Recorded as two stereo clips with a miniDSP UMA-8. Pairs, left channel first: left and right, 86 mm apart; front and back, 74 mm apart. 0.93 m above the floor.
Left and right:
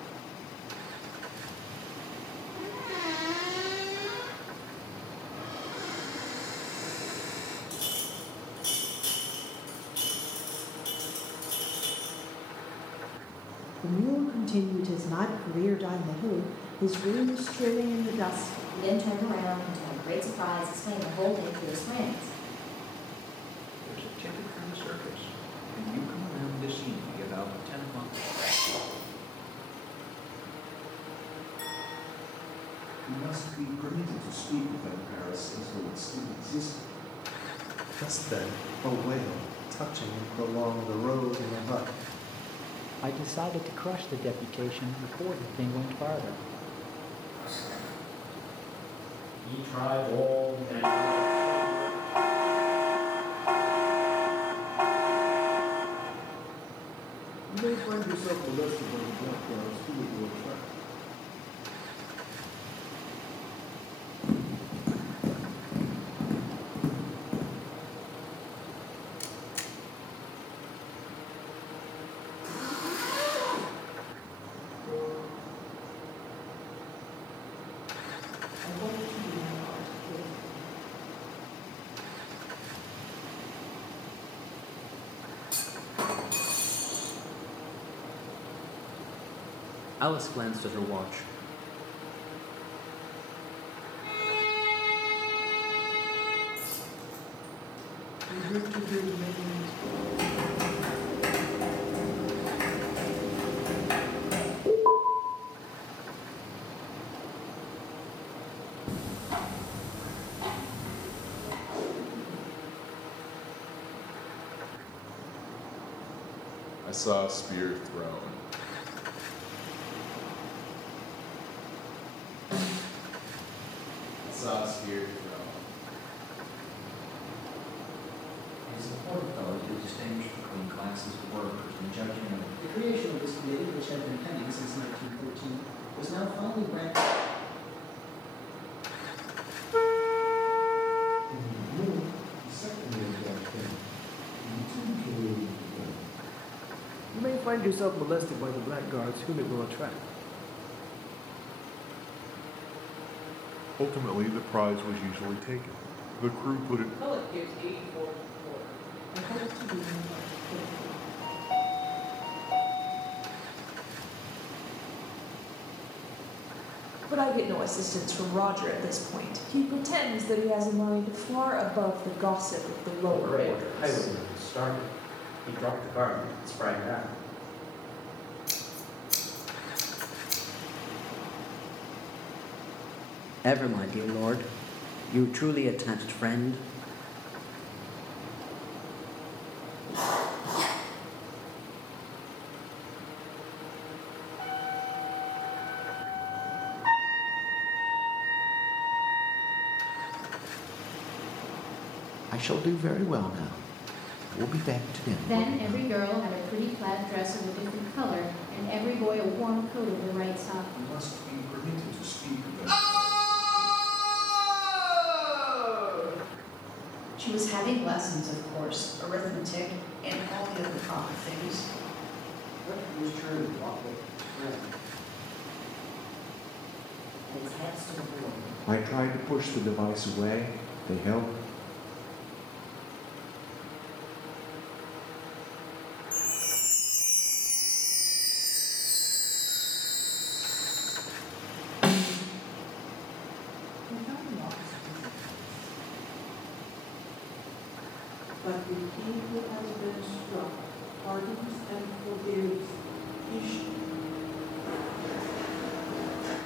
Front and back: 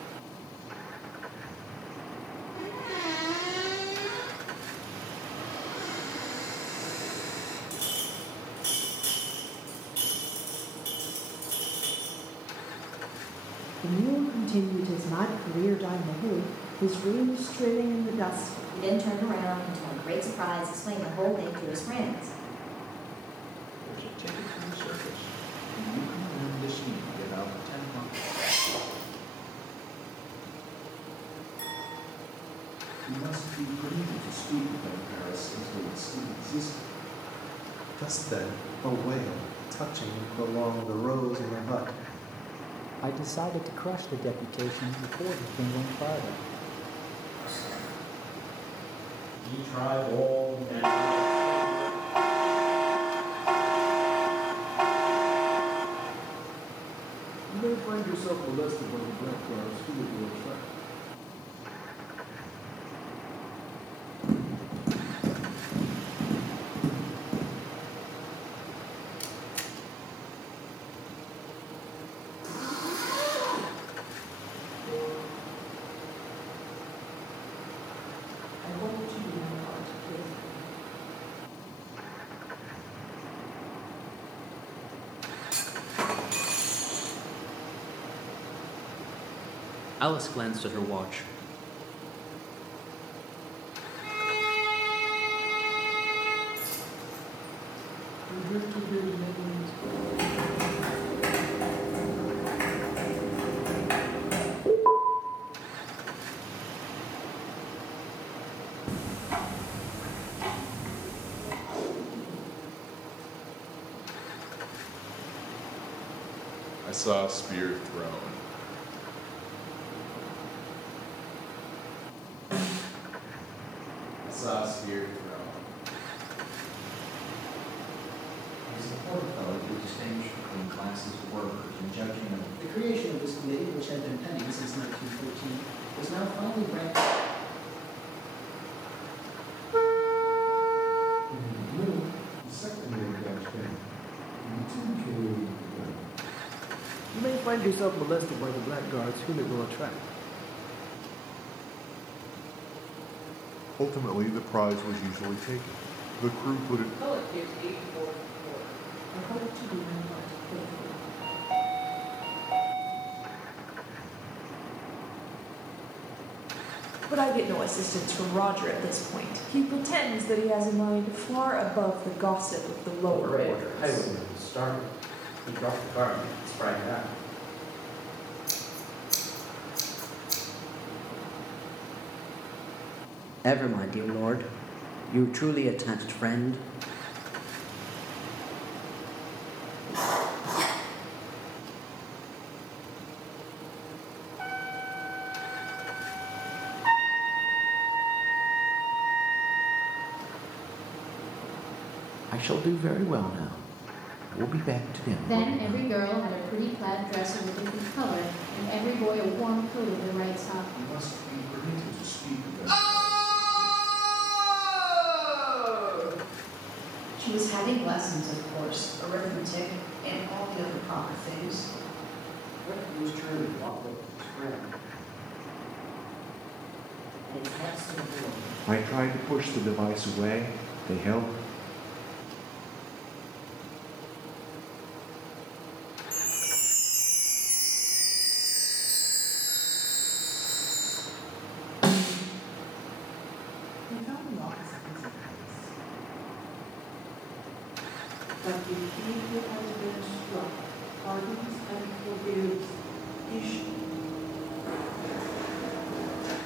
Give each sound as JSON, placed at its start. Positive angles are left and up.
{"t": 2.5, "sound": "a squeak", "azimuth_deg": -40, "distance_m": 1.3}
{"t": 7.7, "sound": "a clink", "azimuth_deg": 50, "distance_m": 2.0}
{"t": 13.8, "sound": "a woman speaking", "azimuth_deg": 20, "distance_m": 0.7}
{"t": 18.7, "sound": "a woman speaking", "azimuth_deg": 100, "distance_m": 1.9}
{"t": 23.9, "sound": "a man speaking", "azimuth_deg": -20, "distance_m": 1.1}
{"t": 28.1, "sound": "a zipper", "azimuth_deg": -115, "distance_m": 3.5}
{"t": 31.6, "sound": "a clink", "azimuth_deg": 40, "distance_m": 4.0}
{"t": 33.1, "sound": "a man speaking", "azimuth_deg": 135, "distance_m": 2.5}
{"t": 38.0, "sound": "a man speaking", "azimuth_deg": 40, "distance_m": 1.2}
{"t": 43.0, "sound": "a man speaking", "azimuth_deg": -15, "distance_m": 0.5}
{"t": 47.3, "sound": "whispering", "azimuth_deg": -155, "distance_m": 1.8}
{"t": 49.4, "sound": "a man speaking", "azimuth_deg": 25, "distance_m": 3.0}
{"t": 50.8, "sound": "a buzzer", "azimuth_deg": -110, "distance_m": 0.6}
{"t": 57.5, "sound": "a man speaking", "azimuth_deg": 65, "distance_m": 1.0}
{"t": 64.2, "sound": "tapping", "azimuth_deg": 160, "distance_m": 1.6}
{"t": 69.2, "sound": "a camera shutter", "azimuth_deg": 45, "distance_m": 0.5}
{"t": 72.4, "sound": "a zipper", "azimuth_deg": 20, "distance_m": 1.9}
{"t": 74.9, "sound": "a piano", "azimuth_deg": 25, "distance_m": 2.5}
{"t": 78.6, "sound": "a woman speaking", "azimuth_deg": 130, "distance_m": 3.0}
{"t": 85.5, "sound": "a clunk", "azimuth_deg": -100, "distance_m": 0.6}
{"t": 90.0, "sound": "a man speaking", "azimuth_deg": -85, "distance_m": 0.6}
{"t": 94.0, "sound": "a violin", "azimuth_deg": 90, "distance_m": 1.7}
{"t": 96.6, "sound": "a dropped coin", "azimuth_deg": 155, "distance_m": 3.5}
{"t": 98.3, "sound": "a woman speaking", "azimuth_deg": 0, "distance_m": 1.6}
{"t": 99.8, "sound": "typing on a keyboard", "azimuth_deg": 60, "distance_m": 2.5}
{"t": 104.7, "sound": "an alarm", "azimuth_deg": -65, "distance_m": 1.9}
{"t": 108.9, "sound": "ticking", "azimuth_deg": -120, "distance_m": 1.1}
{"t": 111.7, "sound": "tape being pulled", "azimuth_deg": -90, "distance_m": 2.5}
{"t": 116.8, "sound": "a man speaking", "azimuth_deg": 105, "distance_m": 0.8}
{"t": 122.5, "sound": "a snare drum", "azimuth_deg": -125, "distance_m": 1.7}
{"t": 124.2, "sound": "a man speaking", "azimuth_deg": -155, "distance_m": 3.0}
{"t": 128.7, "sound": "a man speaking", "azimuth_deg": -160, "distance_m": 4.5}
{"t": 132.6, "sound": "a man speaking", "azimuth_deg": 95, "distance_m": 3.0}
{"t": 136.9, "sound": "a clap", "azimuth_deg": -140, "distance_m": 2.0}
{"t": 139.7, "sound": "a flute", "azimuth_deg": 155, "distance_m": 0.6}
{"t": 141.3, "sound": "a man speaking", "azimuth_deg": -140, "distance_m": 3.0}
{"t": 147.1, "sound": "a man speaking", "azimuth_deg": -45, "distance_m": 0.6}
{"t": 153.8, "sound": "a man speaking", "azimuth_deg": -30, "distance_m": 0.5}
{"t": 156.9, "sound": "a woman speaking", "azimuth_deg": -155, "distance_m": 4.0}
{"t": 159.1, "sound": "a woman speaking", "azimuth_deg": -135, "distance_m": 2.5}
{"t": 161.2, "sound": "a chime", "azimuth_deg": 135, "distance_m": 1.0}
{"t": 167.1, "sound": "a woman speaking", "azimuth_deg": -55, "distance_m": 1.2}
{"t": 173.1, "sound": "a man speaking", "azimuth_deg": 45, "distance_m": 3.0}
{"t": 178.5, "sound": "scissors", "azimuth_deg": -5, "distance_m": 1.3}
{"t": 183.4, "sound": "a man speaking", "azimuth_deg": 35, "distance_m": 0.6}
{"t": 189.9, "sound": "writing", "azimuth_deg": 90, "distance_m": 3.5}
{"t": 194.4, "sound": "a trumpet", "azimuth_deg": 90, "distance_m": 0.7}
{"t": 196.8, "sound": "a trumpet", "azimuth_deg": -135, "distance_m": 2.5}
{"t": 202.3, "sound": "a man speaking", "azimuth_deg": 165, "distance_m": 0.7}
{"t": 205.2, "sound": "a woman speaking", "azimuth_deg": -30, "distance_m": 1.5}
{"t": 210.7, "sound": "a man speaking", "azimuth_deg": -170, "distance_m": 4.5}
{"t": 212.7, "sound": "a scream", "azimuth_deg": -175, "distance_m": 4.0}
{"t": 217.2, "sound": "a woman speaking", "azimuth_deg": -175, "distance_m": 4.5}
{"t": 222.7, "sound": "a man speaking", "azimuth_deg": 140, "distance_m": 2.5}
{"t": 227.3, "sound": "a man speaking", "azimuth_deg": -135, "distance_m": 3.5}
{"t": 228.7, "sound": "a man speaking", "azimuth_deg": 110, "distance_m": 0.6}
{"t": 236.1, "sound": "a chime", "azimuth_deg": 60, "distance_m": 1.2}
{"t": 241.8, "sound": "a snare drum", "azimuth_deg": -15, "distance_m": 1.7}
{"t": 243.9, "sound": "a woman speaking", "azimuth_deg": -65, "distance_m": 1.2}
{"t": 248.4, "sound": "a woman speaking", "azimuth_deg": 80, "distance_m": 2.5}
{"t": 252.6, "sound": "running footsteps", "azimuth_deg": 65, "distance_m": 4.5}